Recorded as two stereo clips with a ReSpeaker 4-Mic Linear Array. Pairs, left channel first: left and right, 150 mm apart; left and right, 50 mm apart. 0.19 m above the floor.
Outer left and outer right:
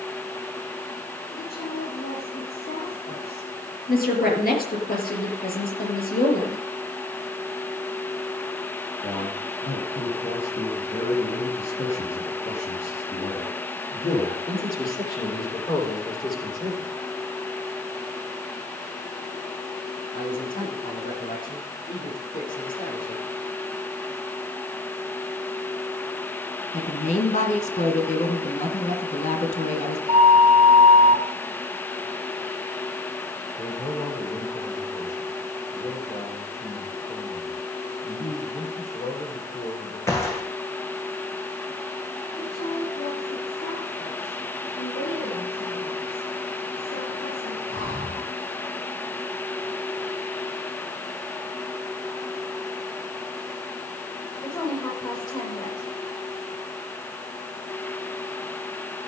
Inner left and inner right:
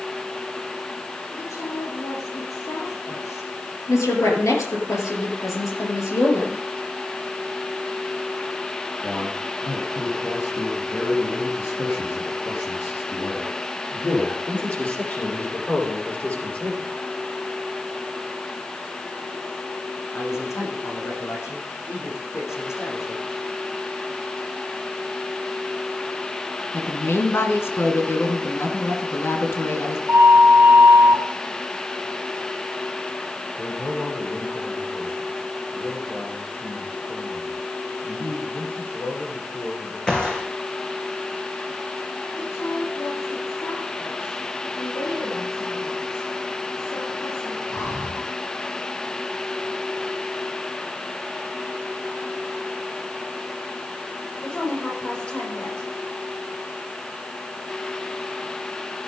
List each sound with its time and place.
1.3 s a woman speaking: 70° left (ahead or behind), 5.5 m; by 3.5 s 75° left (ahead or behind), 5.5 m
3.9 s a woman speaking: 70° left (ahead or behind), 4.5 m
9.0 s a man speaking: 45° left (ahead or behind), 5 m
14.5 s a man speaking: 30° left (ahead or behind), 8.5 m
20.1 s a man speaking: 60° left (ahead or behind), 9 m
26.7 s a woman speaking: 50° left (ahead or behind), 2.0 m
30.1 s a flute: 35° right (ahead or behind), 2 m
33.6 s a man speaking: 40° left (ahead or behind), 8.5 m
40.1 s a gunshot: 15° left (ahead or behind), 3 m
42.3 s a woman speaking: 65° left (ahead or behind), 8 m
47.7 s breathing: 60° left (ahead or behind), 8 m
54.4 s a woman speaking: 25° left (ahead or behind), 8.5 m